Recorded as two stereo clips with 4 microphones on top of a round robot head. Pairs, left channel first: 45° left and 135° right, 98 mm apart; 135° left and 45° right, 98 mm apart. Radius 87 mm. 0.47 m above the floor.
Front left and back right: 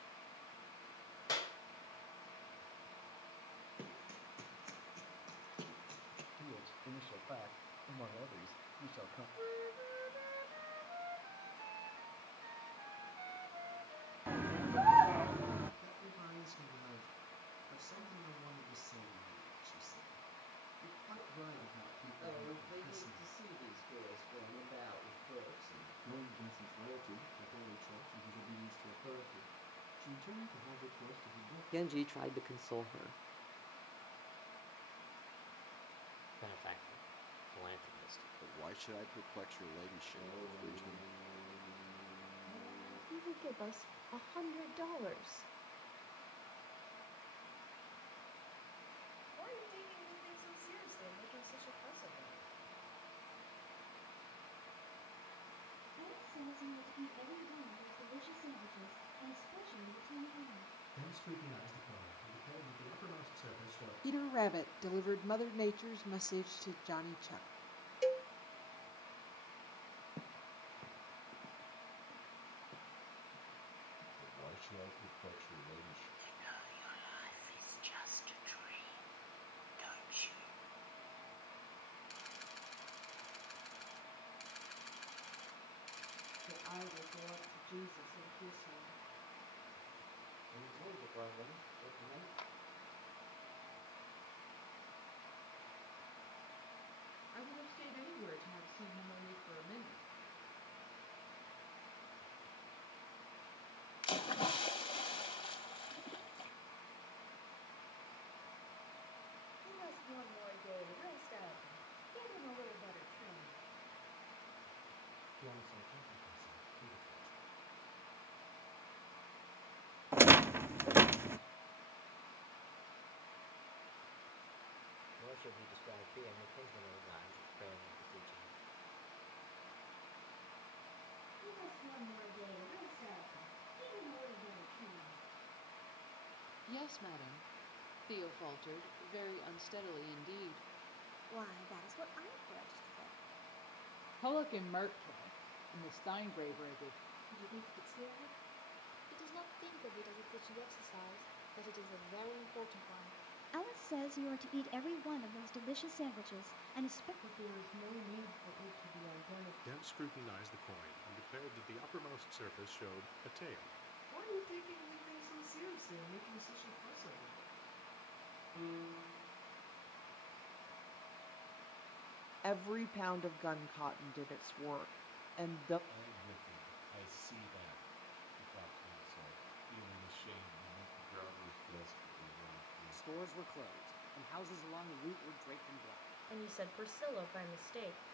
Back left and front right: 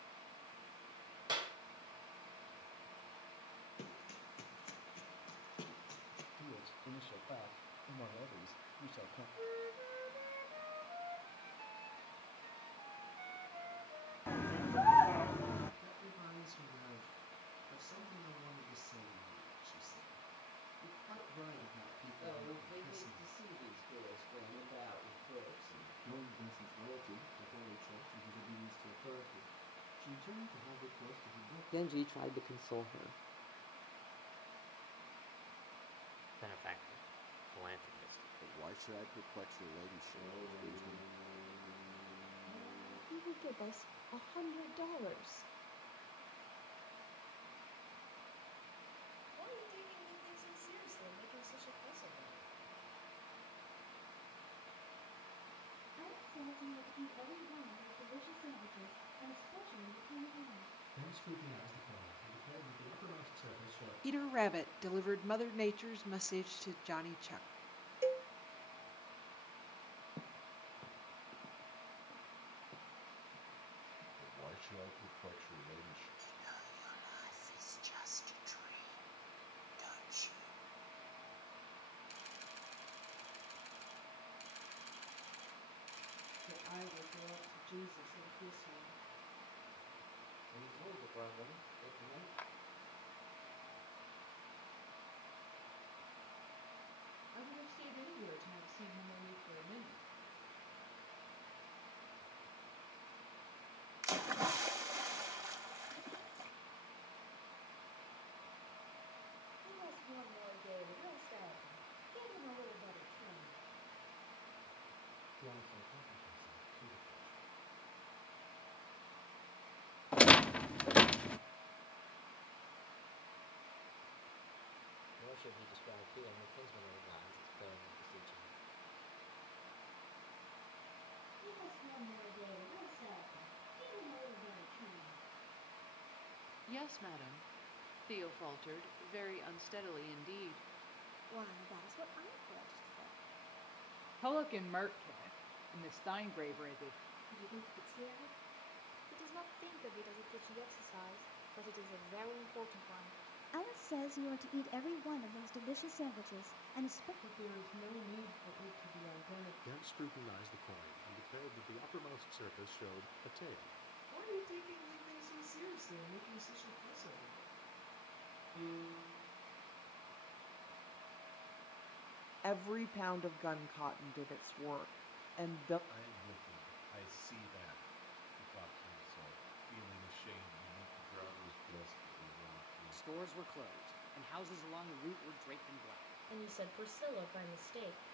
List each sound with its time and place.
1.3 s a clap: 5° right, 2.5 m
3.8 s running footsteps: 150° left, 2.5 m; by 6.3 s 170° right, 2 m
6.4 s a man speaking: 150° left, 3 m
9.4 s a flute: 85° right, 1.4 m
14.3 s a scream: straight behind, 1.0 m
15.8 s a man speaking: 90° right, 7 m
22.2 s a woman speaking: 80° right, 6.5 m
26.1 s a man speaking: 90° right, 4.5 m
31.7 s a man speaking: 140° left, 1.3 m
36.4 s a man speaking: 25° left, 1.5 m
38.4 s a man speaking: 45° right, 1.0 m
40.0 s singing: 5° right, 5.5 m
43.1 s a woman speaking: 145° left, 1.8 m
49.4 s a woman speaking: 30° right, 3.5 m
56.0 s a woman speaking: 120° right, 7.5 m
61.0 s a man speaking: 5° right, 5 m
64.0 s a woman speaking: 50° left, 1.1 m
68.0 s a cowbell: 50° right, 0.6 m
70.2 s footsteps: 90° right, 1.1 m; by 74.1 s 140° right, 6.5 m
74.2 s a man speaking: 30° left, 2.5 m
76.2 s whispering: 70° right, 1.3 m
82.1 s a camera shutter: 40° right, 4.5 m
86.5 s a woman speaking: 65° right, 5 m
90.5 s a man speaking: 85° right, 9.5 m
92.4 s a clap: 65° left, 2 m
97.3 s a woman speaking: 30° right, 6.5 m
104.0 s a splash: 10° left, 2.5 m
109.7 s a woman speaking: 20° right, 3 m
115.4 s a man speaking: 120° right, 4.5 m
120.1 s a rattle: 160° right, 0.7 m
125.2 s a man speaking: 160° left, 2 m
131.4 s a woman speaking: 60° right, 9 m
136.7 s a woman speaking: 60° left, 1.2 m
141.3 s a woman speaking: 35° right, 1.7 m
144.2 s a woman speaking: 35° left, 1.0 m
147.3 s a woman speaking: 125° right, 4 m
149.1 s a woman speaking: 20° left, 2.0 m
153.5 s a woman speaking: 120° left, 1.3 m
157.2 s a woman speaking: 170° right, 3 m
159.7 s a man speaking: 140° left, 1.5 m
164.1 s a woman speaking: 25° right, 5 m
168.6 s a piano: 75° right, 7.5 m
172.4 s a woman speaking: 100° left, 0.8 m
175.9 s a man speaking: 145° right, 3 m
181.0 s a man speaking: 80° right, 7 m
182.9 s a man speaking: 35° left, 1.0 m
186.3 s a woman speaking: 55° right, 2 m